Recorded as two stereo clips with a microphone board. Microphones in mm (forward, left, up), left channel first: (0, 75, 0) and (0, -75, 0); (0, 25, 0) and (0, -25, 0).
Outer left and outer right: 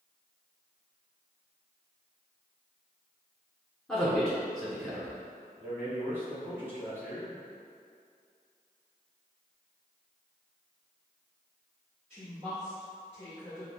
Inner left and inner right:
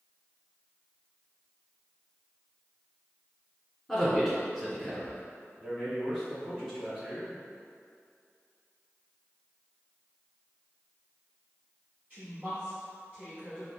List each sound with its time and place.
3.9 s a man speaking: centre (ahead or behind), 1.2 m
5.6 s a man speaking: 15° right (ahead or behind), 1.5 m
12.1 s a woman speaking: 45° right (ahead or behind), 2.0 m